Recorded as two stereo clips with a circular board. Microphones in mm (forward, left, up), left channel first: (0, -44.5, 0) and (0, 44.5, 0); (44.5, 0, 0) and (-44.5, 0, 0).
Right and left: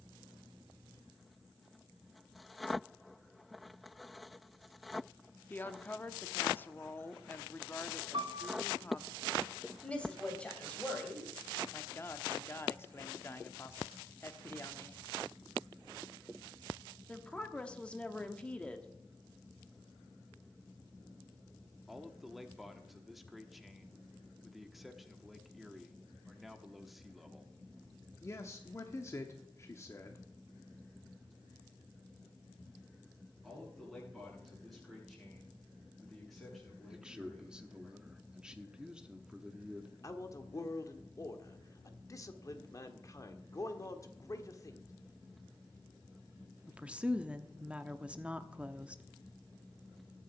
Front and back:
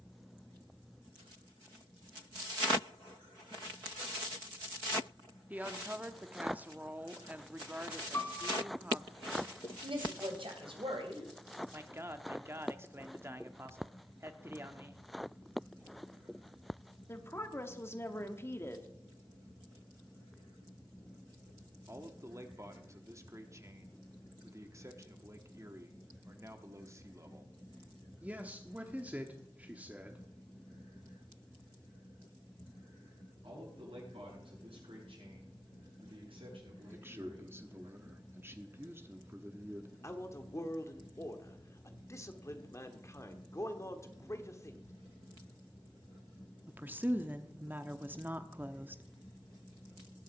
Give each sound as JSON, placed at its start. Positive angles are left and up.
{"t": 5.5, "sound": "a woman speaking", "azimuth_deg": -130, "distance_m": 0.8}
{"t": 8.1, "sound": "a piano", "azimuth_deg": 65, "distance_m": 2.0}
{"t": 9.8, "sound": "a woman speaking", "azimuth_deg": -170, "distance_m": 2.5}
{"t": 11.7, "sound": "a man speaking", "azimuth_deg": -135, "distance_m": 0.9}
{"t": 17.1, "sound": "a woman speaking", "azimuth_deg": -25, "distance_m": 1.1}
{"t": 21.9, "sound": "a man speaking", "azimuth_deg": 175, "distance_m": 1.3}
{"t": 28.2, "sound": "a man speaking", "azimuth_deg": -120, "distance_m": 0.9}
{"t": 33.4, "sound": "a man speaking", "azimuth_deg": 180, "distance_m": 7.5}
{"t": 36.9, "sound": "a man speaking", "azimuth_deg": 160, "distance_m": 0.9}
{"t": 40.0, "sound": "a man speaking", "azimuth_deg": -50, "distance_m": 1.3}
{"t": 46.7, "sound": "a woman speaking", "azimuth_deg": 145, "distance_m": 0.7}